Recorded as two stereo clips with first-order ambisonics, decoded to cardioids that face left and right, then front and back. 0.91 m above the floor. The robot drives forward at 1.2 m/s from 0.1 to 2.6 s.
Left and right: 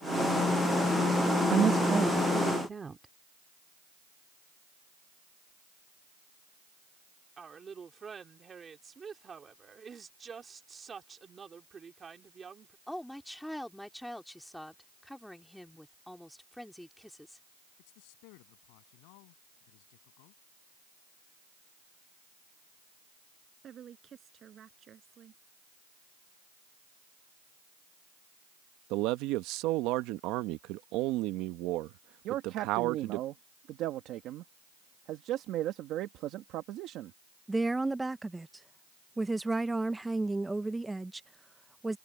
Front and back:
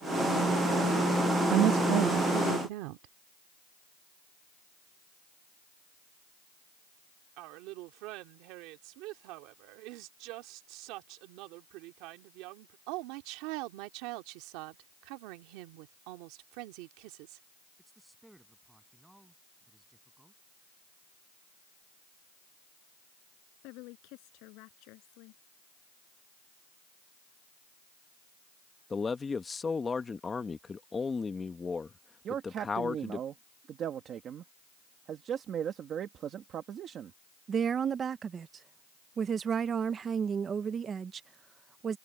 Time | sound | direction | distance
1.5 | a woman speaking | 145° right | ?
7.4 | a woman speaking | 160° right | ?
12.9 | a woman speaking | 175° left | ?
17.8 | a man speaking | 95° left | ?
23.6 | a woman speaking | 25° right | ?
28.9 | a man speaking | 75° right | ?
32.2 | a man speaking | 130° right | ?
37.5 | a woman speaking | 165° right | ?